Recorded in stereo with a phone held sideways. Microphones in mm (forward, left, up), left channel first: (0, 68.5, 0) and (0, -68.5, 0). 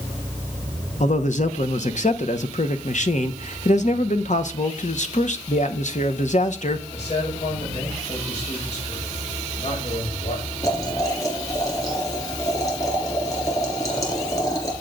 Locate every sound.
1.0 s a man speaking: 65° left (ahead or behind), 1.1 m
6.9 s a man speaking: 60° left (ahead or behind), 6.5 m
10.6 s boiling: 30° left (ahead or behind), 3 m